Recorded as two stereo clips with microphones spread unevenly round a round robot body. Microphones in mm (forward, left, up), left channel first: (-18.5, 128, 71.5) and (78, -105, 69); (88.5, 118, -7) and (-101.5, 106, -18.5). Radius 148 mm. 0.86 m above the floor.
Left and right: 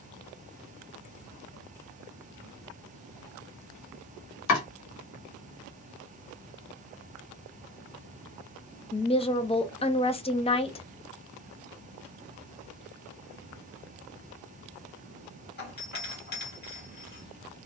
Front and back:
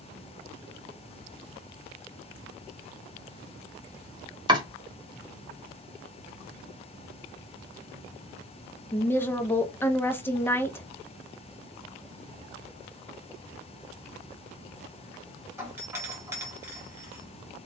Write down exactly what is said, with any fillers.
Miserable, unresting night.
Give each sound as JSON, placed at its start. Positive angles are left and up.
{"t": 4.5, "sound": "chopping", "azimuth_deg": 115, "distance_m": 1.5}
{"t": 8.9, "sound": "a woman speaking", "azimuth_deg": 80, "distance_m": 0.6}
{"t": 15.6, "sound": "a doorbell", "azimuth_deg": 120, "distance_m": 1.8}